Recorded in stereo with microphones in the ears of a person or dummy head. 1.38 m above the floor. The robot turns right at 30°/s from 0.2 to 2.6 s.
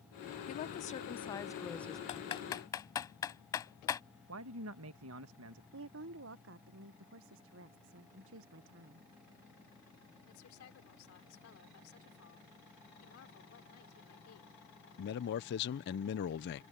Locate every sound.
0.5 s a woman speaking: 135° left; by 2.0 s straight behind
2.1 s typing on a keyboard: 30° left (ahead or behind); by 4.0 s 20° left (ahead or behind)
4.3 s a man speaking: 75° right (ahead or behind)
5.7 s a woman speaking: 60° right (ahead or behind)
10.3 s a woman speaking: 70° left (ahead or behind)
15.0 s a man speaking: 55° left (ahead or behind)